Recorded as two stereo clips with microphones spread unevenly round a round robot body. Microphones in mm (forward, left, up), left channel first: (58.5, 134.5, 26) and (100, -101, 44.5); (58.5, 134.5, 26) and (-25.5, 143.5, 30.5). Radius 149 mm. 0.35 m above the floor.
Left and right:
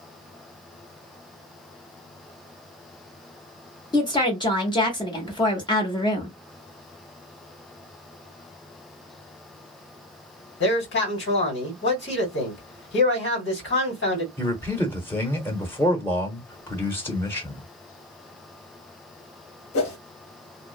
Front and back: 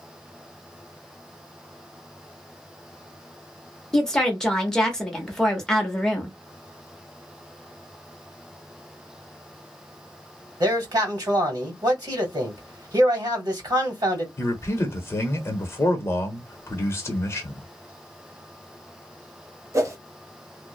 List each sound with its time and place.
3.9 s a woman speaking: 65° left, 0.9 m
10.6 s a man speaking: 135° left, 1.8 m
14.4 s a man speaking: 30° left, 1.1 m
19.7 s a whoosh: 115° left, 0.9 m